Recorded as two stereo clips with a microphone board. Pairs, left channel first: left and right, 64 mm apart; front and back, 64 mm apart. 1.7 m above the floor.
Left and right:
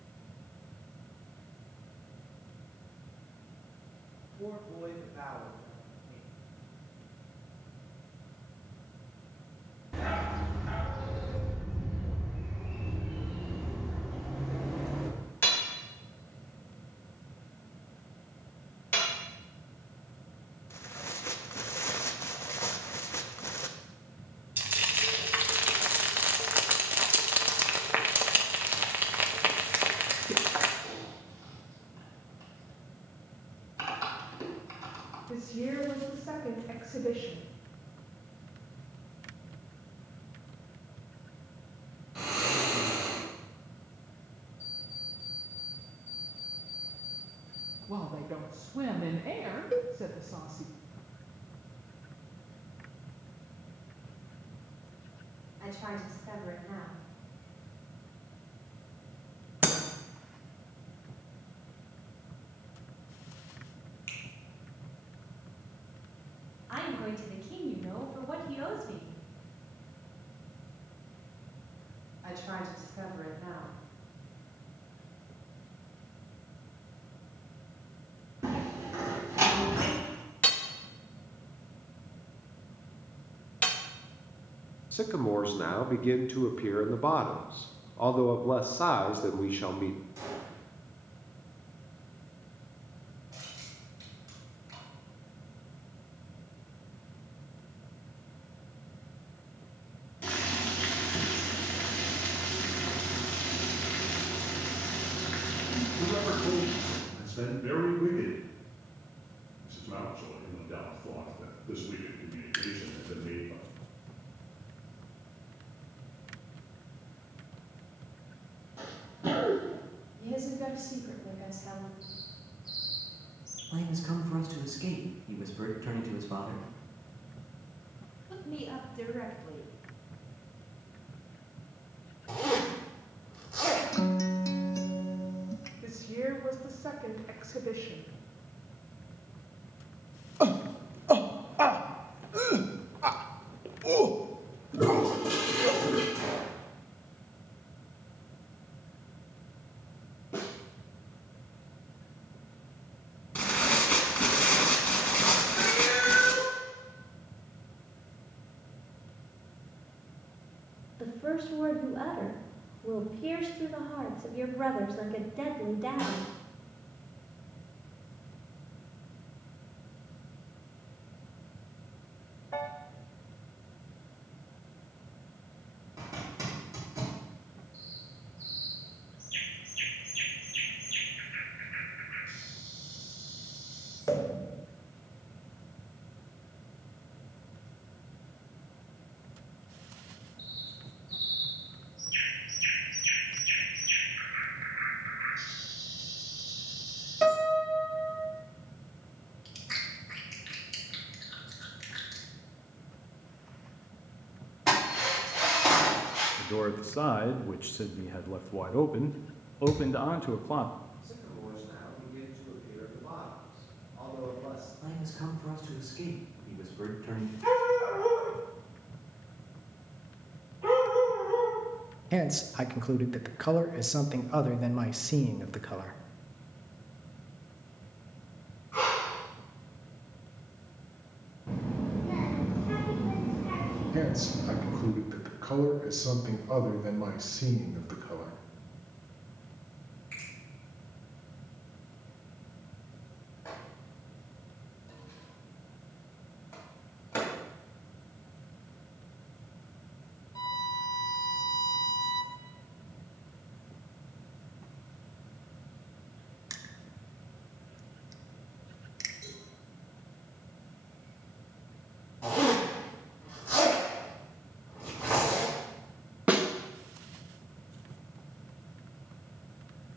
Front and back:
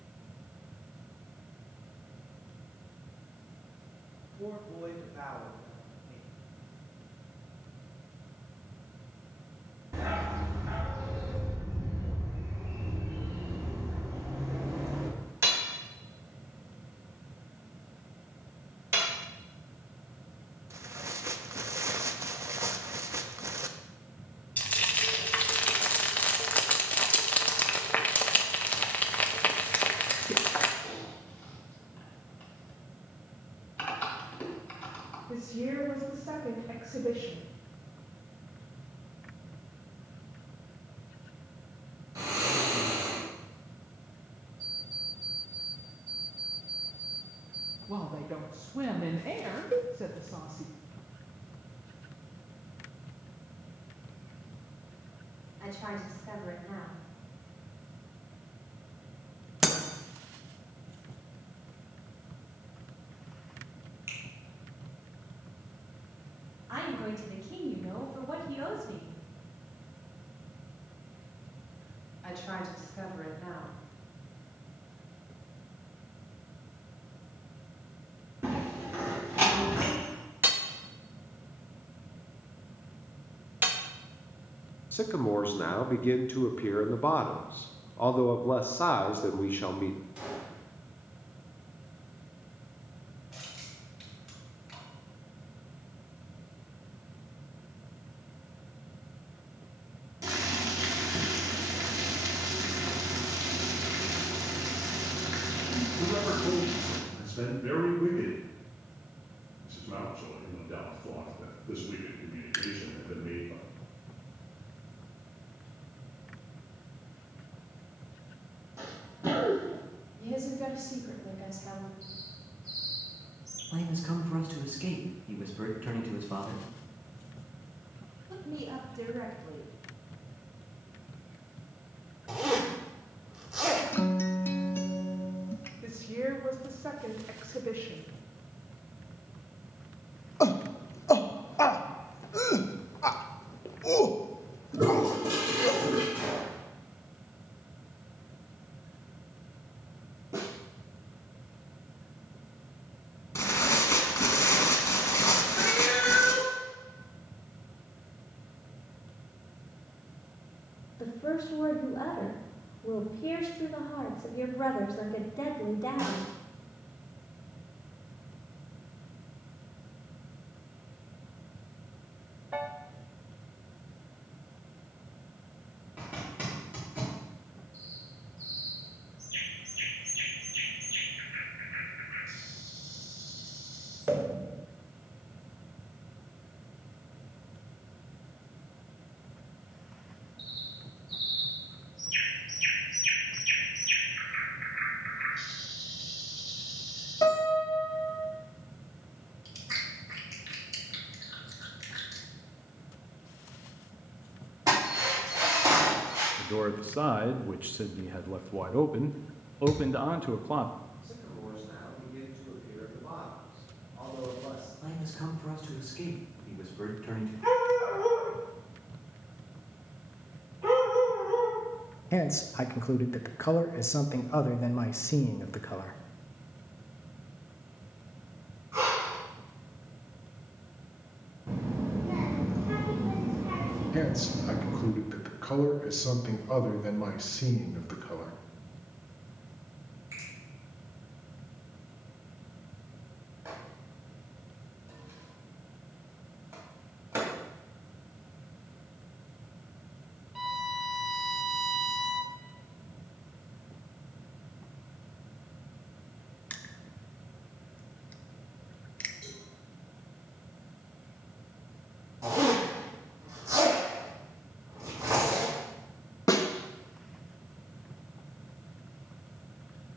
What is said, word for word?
Poor boy the power. This year was the second exhibition. Well, they don't swim in air, said the saucy. I try to discover it now. I am going to the king, you know, for what he owes me. I try to discover it now. Sycamores now begin to appear in the bottoms, although of less size than we shall meet. Whoever told you has been very wicked. Missus Mountjoy no doubt thought that this wicked communication had been made by He hasn't got a secret like us, Helen. Time has come for us to escape, he whispered, turning to his father. Put me up directly. This year was the second exhibition. The first word you utter will pierce through the hearts of your brothers like a deadly dagger. The door at the side, which Sidney had left wide open, opened onto a closet. Sycamores now begin to appear at the bottoms, although of less. Time has come for us to escape, he whispered, turning to. Hence, I concluded that the color is something other than my seeing of the color. Hence, I concluded that the color is something other than my seeing of the color.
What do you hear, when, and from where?
4.2 s a man speaking: 165° right, 3 m; by 6.3 s 120° right, 4.5 m
9.9 s a dog barking: straight behind, 1.8 m
15.4 s hammering: 140° left, 1.7 m
20.7 s tearing paper: 135° left, 0.5 m
24.6 s frying: 50° right, 0.6 m
30.8 s typing on a keyboard: 70° right, 2 m
35.3 s a woman speaking: straight behind, 1.6 m
42.1 s snoring: 175° right, 3.5 m
44.6 s an alarm clock: 150° right, 4.5 m
47.9 s a woman speaking: 125° right, 0.8 m
49.7 s a cowbell: 175° right, 0.8 m
55.6 s a woman speaking: 135° right, 4 m
59.6 s breaking glass: 100° right, 1.0 m
64.1 s a finger snap: 140° left, 2.5 m
66.7 s a woman speaking: 170° right, 3.5 m
72.2 s a woman speaking: 90° right, 3.5 m
78.4 s a door slam: 130° right, 3.5 m
80.4 s hammering: 145° left, 0.7 m
84.9 s a man speaking: 45° left, 0.7 m
90.2 s a gunshot: 110° right, 2 m
93.3 s crushing: 95° right, 5 m
100.2 s boiling: 155° left, 1.5 m
106.0 s a man speaking: 140° right, 2.5 m
112.5 s dripping: 25° left, 0.6 m
118.8 s running footsteps: 145° right, 3.5 m; by 119.8 s 130° right, 3 m
120.2 s a woman speaking: 135° right, 3.5 m
122.0 s a bird: 165° right, 2.5 m
123.7 s a man speaking: 120° right, 2.0 m
128.3 s a woman speaking: 160° left, 1.3 m
132.3 s a zipper: 130° left, 1.4 m
133.9 s a guitar: 55° left, 0.5 m
135.8 s a woman speaking: 125° right, 1.4 m
140.4 s a shout: 35° right, 0.5 m
144.7 s a toilet flushing: 165° left, 2.5 m
146.2 s a gunshot: 120° right, 2.5 m
150.3 s a snare drum: 145° left, 3.5 m
153.3 s tearing paper: 25° left, 1.4 m
155.6 s a cat meowing: 65° left, 1.0 m
161.0 s a woman speaking: 10° right, 1.4 m
166.0 s a snare drum: 150° left, 3 m
172.5 s a piano: 120° left, 0.6 m
176.0 s a zipper: 115° right, 4 m
177.7 s a bird: 155° left, 4.5 m
184.1 s a pop: 125° left, 0.5 m
190.4 s a bird: 90° right, 4.5 m
197.2 s a piano: 5° right, 1.1 m
199.4 s chewing: straight behind, 1.8 m
204.7 s a drill: 175° left, 4.5 m
206.4 s a man speaking: 130° left, 0.6 m
209.7 s a thud: 120° right, 2 m
211.0 s a man speaking: 125° right, 2.5 m
214.8 s a man speaking: 105° right, 4 m
217.4 s a dog barking: 145° right, 5 m
222.1 s a man speaking: 5° right, 0.5 m
228.7 s breathing: 150° left, 3.5 m
231.5 s a child speaking: 150° left, 0.7 m
233.9 s a man speaking: 85° right, 1.3 m
240.1 s a finger snap: 160° left, 4.5 m
243.4 s a microwave: 140° left, 2 m
250.3 s a violin: 95° left, 0.5 m
256.5 s crushing: 65° right, 0.6 m
259.2 s a cowbell: 80° right, 3 m
262.2 s a zipper: 160° left, 5 m
266.3 s a snare drum: 25° right, 0.8 m